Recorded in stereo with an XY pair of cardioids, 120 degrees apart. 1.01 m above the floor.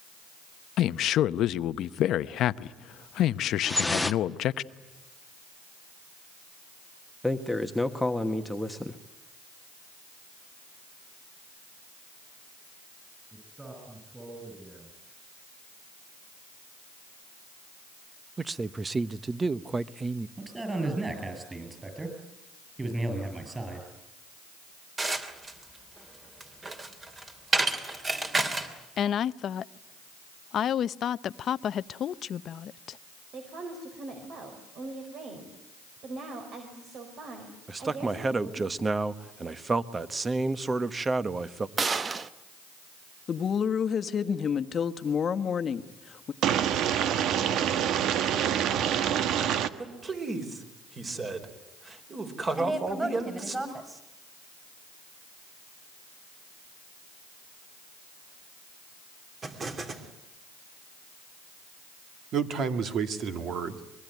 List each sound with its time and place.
0.8 s a man speaking: 65° left, 0.8 m
3.6 s dripping: 10° left, 1.2 m
7.2 s a man speaking: 5° left, 1.3 m
13.3 s a man speaking: 15° right, 6.5 m
18.4 s a man speaking: 20° right, 0.8 m
20.4 s a man speaking: 15° right, 9 m
25.0 s dishes clattering: 25° right, 3 m
29.0 s a woman speaking: 50° left, 0.6 m
33.3 s a woman speaking: 55° right, 4.5 m
37.7 s a man speaking: 25° right, 1.2 m
41.8 s a gunshot: 30° right, 0.9 m
43.3 s a woman speaking: 40° left, 1.3 m
46.4 s boiling: 70° right, 1.2 m
49.8 s a man speaking: 35° right, 5 m
52.6 s a woman speaking: 15° right, 6 m
59.4 s an explosion: 35° right, 3 m
62.3 s a man speaking: 55° right, 2.5 m